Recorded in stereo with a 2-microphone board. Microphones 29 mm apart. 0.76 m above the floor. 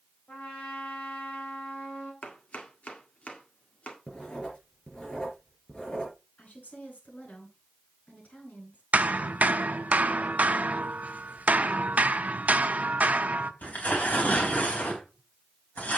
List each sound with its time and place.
0.3 s a trumpet: 80° left, 4 m
2.2 s chopping: 65° left (ahead or behind), 1.8 m
4.1 s writing: 30° left (ahead or behind), 4.5 m
6.4 s a woman speaking: 80° left, 5 m
8.9 s hammering: 75° right (ahead or behind), 0.7 m
13.6 s tearing paper: 85° left, 3.5 m